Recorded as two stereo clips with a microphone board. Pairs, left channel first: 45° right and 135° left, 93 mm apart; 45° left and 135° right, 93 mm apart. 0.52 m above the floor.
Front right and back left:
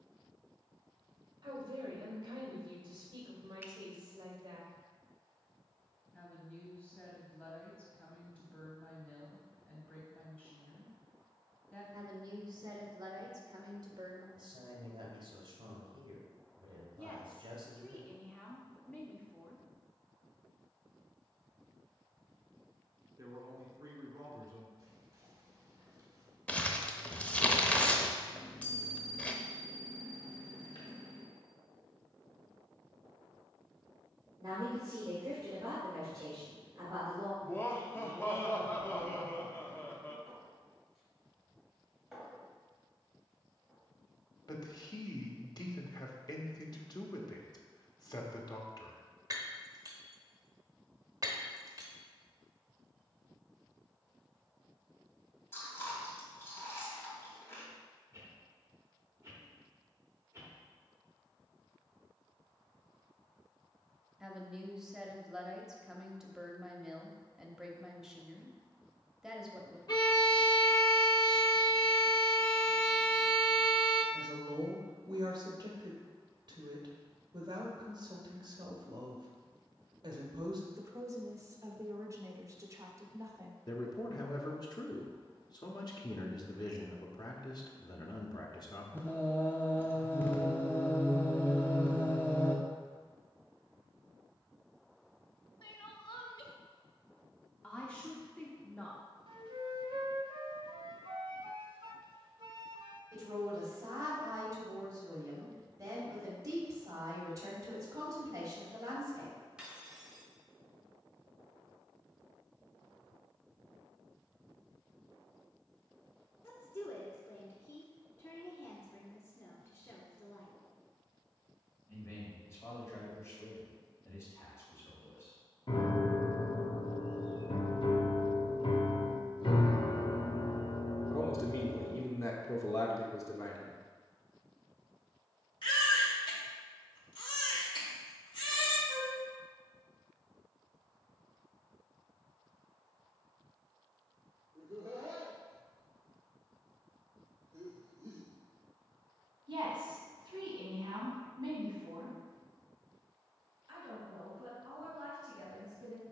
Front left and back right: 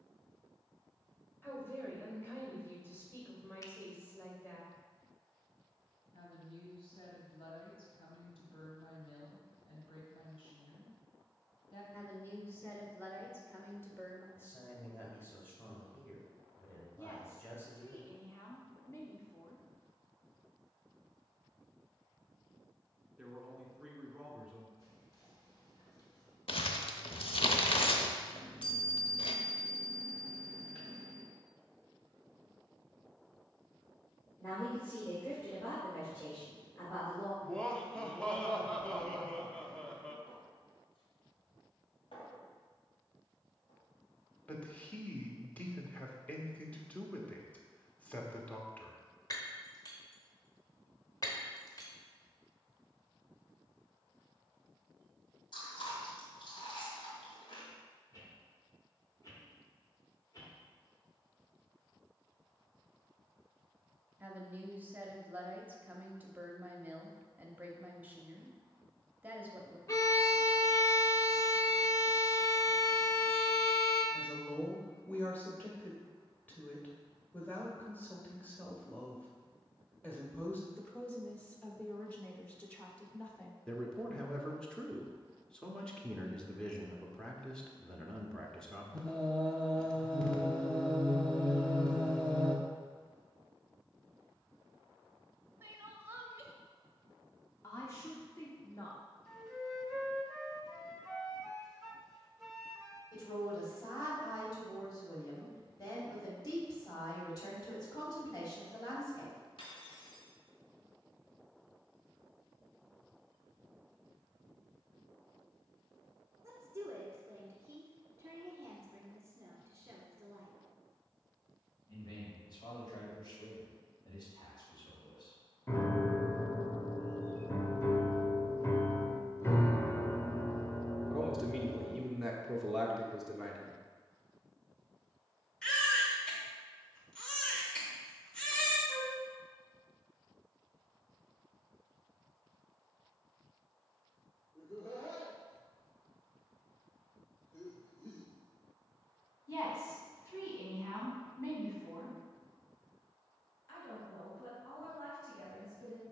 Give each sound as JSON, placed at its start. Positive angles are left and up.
{"t": 1.4, "sound": "a woman speaking", "azimuth_deg": 105, "distance_m": 2.0}
{"t": 3.6, "sound": "a finger snap", "azimuth_deg": 80, "distance_m": 0.8}
{"t": 6.1, "sound": "a woman speaking", "azimuth_deg": 30, "distance_m": 2.5}
{"t": 11.9, "sound": "a woman speaking", "azimuth_deg": 105, "distance_m": 1.7}
{"t": 14.3, "sound": "a man speaking", "azimuth_deg": 105, "distance_m": 2.0}
{"t": 17.0, "sound": "a woman speaking", "azimuth_deg": 15, "distance_m": 1.1}
{"t": 23.2, "sound": "a man speaking", "azimuth_deg": 145, "distance_m": 1.5}
{"t": 24.8, "sound": "whispering", "azimuth_deg": 80, "distance_m": 2.5}
{"t": 26.5, "sound": "crumpling", "azimuth_deg": 30, "distance_m": 0.6}
{"t": 28.3, "sound": "a chime", "azimuth_deg": -30, "distance_m": 2.5}
{"t": 34.4, "sound": "a woman speaking", "azimuth_deg": 95, "distance_m": 1.9}
{"t": 37.4, "sound": "laughter", "azimuth_deg": -25, "distance_m": 0.9}
{"t": 40.3, "sound": "a clink", "azimuth_deg": 50, "distance_m": 2.5}
{"t": 44.5, "sound": "a man speaking", "azimuth_deg": -25, "distance_m": 1.1}
{"t": 49.3, "sound": "breaking glass", "azimuth_deg": 90, "distance_m": 0.9}
{"t": 55.5, "sound": "chewing", "azimuth_deg": 20, "distance_m": 2.5}
{"t": 58.1, "sound": "a whoosh", "azimuth_deg": 85, "distance_m": 1.9}
{"t": 64.2, "sound": "a woman speaking", "azimuth_deg": -150, "distance_m": 1.0}
{"t": 69.9, "sound": "a violin", "azimuth_deg": -10, "distance_m": 0.9}
{"t": 74.1, "sound": "a woman speaking", "azimuth_deg": 110, "distance_m": 1.7}
{"t": 80.8, "sound": "a woman speaking", "azimuth_deg": 110, "distance_m": 1.1}
{"t": 83.7, "sound": "a man speaking", "azimuth_deg": -35, "distance_m": 1.1}
{"t": 88.9, "sound": "singing", "azimuth_deg": -20, "distance_m": 1.0}
{"t": 95.6, "sound": "crying", "azimuth_deg": -70, "distance_m": 0.8}
{"t": 97.6, "sound": "a woman speaking", "azimuth_deg": 25, "distance_m": 1.0}
{"t": 99.3, "sound": "a flute", "azimuth_deg": 130, "distance_m": 0.9}
{"t": 103.1, "sound": "a woman speaking", "azimuth_deg": 85, "distance_m": 2.5}
{"t": 109.6, "sound": "cutlery clinking", "azimuth_deg": 55, "distance_m": 1.6}
{"t": 116.4, "sound": "a woman speaking", "azimuth_deg": -90, "distance_m": 1.6}
{"t": 121.9, "sound": "a man speaking", "azimuth_deg": 10, "distance_m": 2.5}
{"t": 125.7, "sound": "a piano", "azimuth_deg": -20, "distance_m": 0.6}
{"t": 131.1, "sound": "a man speaking", "azimuth_deg": -50, "distance_m": 1.2}
{"t": 135.6, "sound": "a baby crying", "azimuth_deg": -35, "distance_m": 1.5}
{"t": 138.9, "sound": "a flute", "azimuth_deg": 100, "distance_m": 3.0}
{"t": 144.6, "sound": "laughter", "azimuth_deg": 95, "distance_m": 1.1}
{"t": 149.5, "sound": "a woman speaking", "azimuth_deg": 95, "distance_m": 3.0}
{"t": 153.7, "sound": "a woman speaking", "azimuth_deg": 100, "distance_m": 3.0}